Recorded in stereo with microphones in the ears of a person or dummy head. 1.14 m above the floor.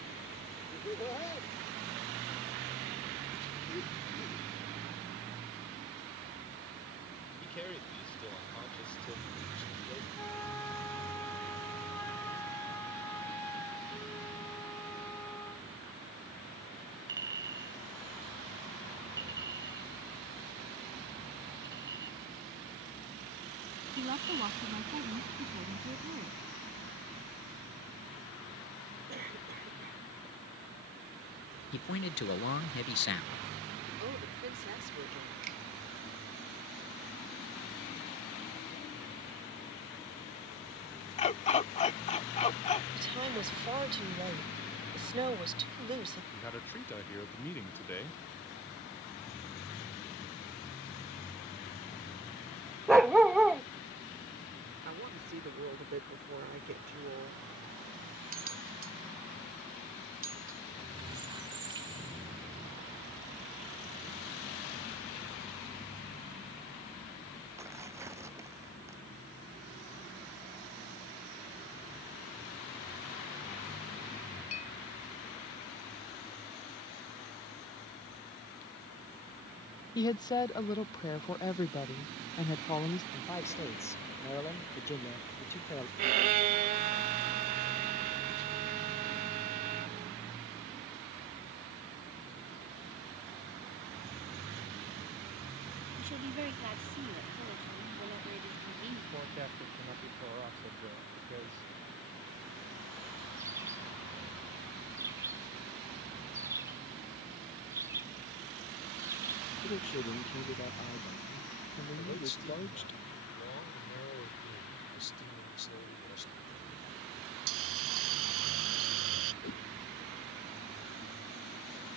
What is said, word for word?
Go ahead. He carried these still unconscious till he reached the plate. He left the washer by seconds to turn into a tour. He pointed to a long, heavy sound. Oh, the Princess working. The time was far too late. The snow was too loose. We had a treat out here at the meeting today. I want to see the world a bit before I get too old. He had said a little prayer for everybody, and had fallen in five states, Maryland, Virginia, the two Carolinas. We shall be very glad to see you at Fullerton whenever it is convenient. Forecasted cannot be far off, said Joe, because... Little children pointed out eye button, and they the needed large... A long and narrow ravine was steaming slowly westward.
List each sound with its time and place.
0.7 s laughter: 20° left (ahead or behind)
7.4 s a man speaking: 10° left (ahead or behind)
10.2 s a flute: 15° left (ahead or behind)
17.1 s a clink: 15° right (ahead or behind)
24.0 s a woman speaking: 30° right (ahead or behind)
29.1 s a cough: 45° right (ahead or behind)
31.7 s a man speaking: 55° left (ahead or behind)
34.0 s a woman speaking: 65° right (ahead or behind)
35.4 s a finger snap: 45° right (ahead or behind)
41.2 s a dog barking: 30° left (ahead or behind)
43.0 s a woman speaking: 25° right (ahead or behind)
46.3 s a man speaking: 10° left (ahead or behind)
52.9 s a dog barking: centre (ahead or behind)
54.9 s a woman speaking: 50° right (ahead or behind)
58.3 s a bell: 40° right (ahead or behind)
60.7 s a squeak: 15° right (ahead or behind)
67.6 s tearing paper: 15° right (ahead or behind)
74.5 s a clink: 35° left (ahead or behind)
80.0 s a woman speaking: 20° left (ahead or behind)
83.1 s a man speaking: 15° left (ahead or behind)
86.0 s a violin: 40° right (ahead or behind)
96.0 s a woman speaking: 40° right (ahead or behind)
99.1 s a man speaking: 35° right (ahead or behind)
103.4 s a bird: 15° right (ahead or behind)
109.6 s a man speaking: 40° left (ahead or behind)
112.0 s a man speaking: 65° left (ahead or behind)
117.5 s a hiss: 80° right
119.4 s a whoosh: 80° left